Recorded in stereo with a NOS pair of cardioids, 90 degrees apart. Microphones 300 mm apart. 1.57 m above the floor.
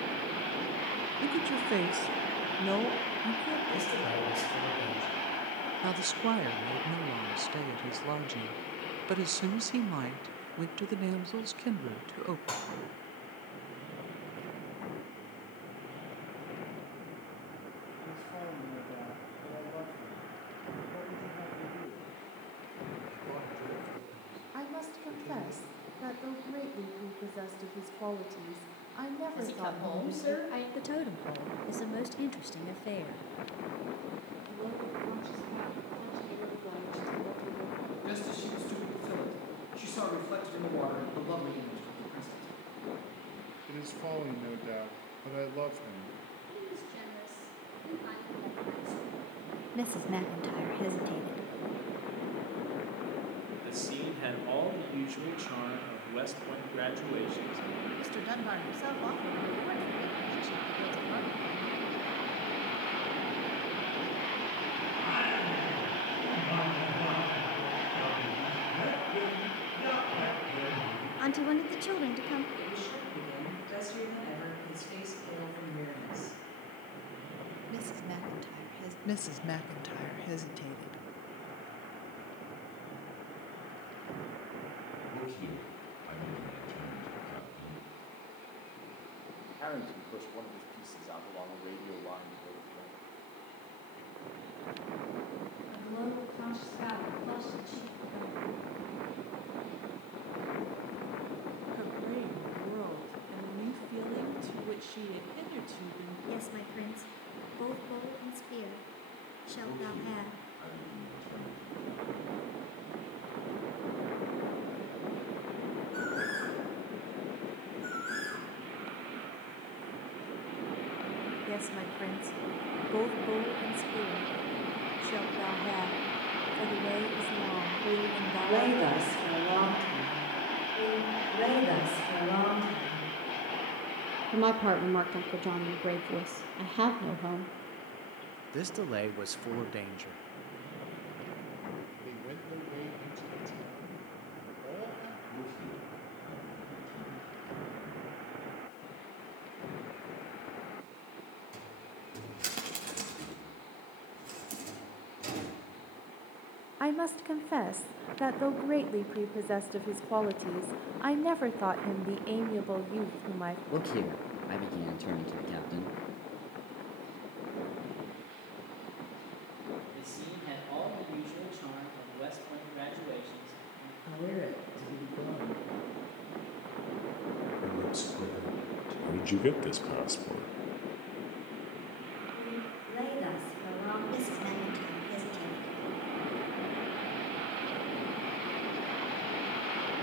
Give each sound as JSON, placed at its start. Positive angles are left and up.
{"t": 1.2, "sound": "a woman speaking", "azimuth_deg": -60, "distance_m": 1.1}
{"t": 3.7, "sound": "a man speaking", "azimuth_deg": 60, "distance_m": 5.0}
{"t": 5.8, "sound": "a woman speaking", "azimuth_deg": -60, "distance_m": 0.6}
{"t": 12.5, "sound": "dishes clattering", "azimuth_deg": 20, "distance_m": 5.0}
{"t": 18.0, "sound": "a man speaking", "azimuth_deg": 25, "distance_m": 2.0}
{"t": 23.1, "sound": "a man speaking", "azimuth_deg": -60, "distance_m": 5.0}
{"t": 24.5, "sound": "a woman speaking", "azimuth_deg": -10, "distance_m": 2.5}
{"t": 29.4, "sound": "a woman speaking", "azimuth_deg": 60, "distance_m": 3.0}
{"t": 30.8, "sound": "a woman speaking", "azimuth_deg": 35, "distance_m": 1.0}
{"t": 34.4, "sound": "a woman speaking", "azimuth_deg": -20, "distance_m": 3.5}
{"t": 36.3, "sound": "a woman speaking", "azimuth_deg": 20, "distance_m": 4.5}
{"t": 38.0, "sound": "a man speaking", "azimuth_deg": 60, "distance_m": 2.5}
{"t": 43.7, "sound": "a man speaking", "azimuth_deg": -30, "distance_m": 1.6}
{"t": 46.5, "sound": "a woman speaking", "azimuth_deg": -40, "distance_m": 4.0}
{"t": 49.8, "sound": "a woman speaking", "azimuth_deg": -5, "distance_m": 1.2}
{"t": 53.6, "sound": "a man speaking", "azimuth_deg": -60, "distance_m": 2.0}
{"t": 58.0, "sound": "a woman speaking", "azimuth_deg": -60, "distance_m": 1.5}
{"t": 65.0, "sound": "singing", "azimuth_deg": 70, "distance_m": 6.5}
{"t": 71.2, "sound": "a woman speaking", "azimuth_deg": 50, "distance_m": 0.9}
{"t": 72.5, "sound": "a woman speaking", "azimuth_deg": 45, "distance_m": 10.0}
{"t": 77.7, "sound": "a woman speaking", "azimuth_deg": -55, "distance_m": 1.1}
{"t": 79.0, "sound": "a woman speaking", "azimuth_deg": 45, "distance_m": 0.6}
{"t": 85.1, "sound": "a man speaking", "azimuth_deg": 30, "distance_m": 8.0}
{"t": 89.6, "sound": "a man speaking", "azimuth_deg": 15, "distance_m": 2.5}
{"t": 95.7, "sound": "a woman speaking", "azimuth_deg": 45, "distance_m": 3.0}
{"t": 101.7, "sound": "a woman speaking", "azimuth_deg": -50, "distance_m": 1.6}
{"t": 106.3, "sound": "a woman speaking", "azimuth_deg": 45, "distance_m": 1.6}
{"t": 109.6, "sound": "a man speaking", "azimuth_deg": 65, "distance_m": 3.0}
{"t": 115.9, "sound": "a bird", "azimuth_deg": 20, "distance_m": 5.0}
{"t": 121.5, "sound": "a woman speaking", "azimuth_deg": 5, "distance_m": 1.2}
{"t": 127.8, "sound": "a woman speaking", "azimuth_deg": -30, "distance_m": 4.0}
{"t": 130.8, "sound": "a woman speaking", "azimuth_deg": 35, "distance_m": 9.0}
{"t": 134.3, "sound": "a woman speaking", "azimuth_deg": -20, "distance_m": 0.8}
{"t": 138.5, "sound": "a man speaking", "azimuth_deg": -55, "distance_m": 0.6}
{"t": 141.9, "sound": "a man speaking", "azimuth_deg": -25, "distance_m": 1.9}
{"t": 145.3, "sound": "a man speaking", "azimuth_deg": 65, "distance_m": 8.5}
{"t": 151.5, "sound": "a cupboard door", "azimuth_deg": -30, "distance_m": 3.5}
{"t": 156.8, "sound": "a woman speaking", "azimuth_deg": -5, "distance_m": 0.8}
{"t": 163.7, "sound": "a man speaking", "azimuth_deg": 30, "distance_m": 1.0}
{"t": 169.9, "sound": "a man speaking", "azimuth_deg": -65, "distance_m": 2.5}
{"t": 174.1, "sound": "a man speaking", "azimuth_deg": 35, "distance_m": 2.0}
{"t": 177.6, "sound": "a man speaking", "azimuth_deg": 45, "distance_m": 7.0}
{"t": 179.0, "sound": "a man speaking", "azimuth_deg": 25, "distance_m": 1.0}
{"t": 182.3, "sound": "a woman speaking", "azimuth_deg": 40, "distance_m": 5.0}
{"t": 184.1, "sound": "a woman speaking", "azimuth_deg": -40, "distance_m": 4.5}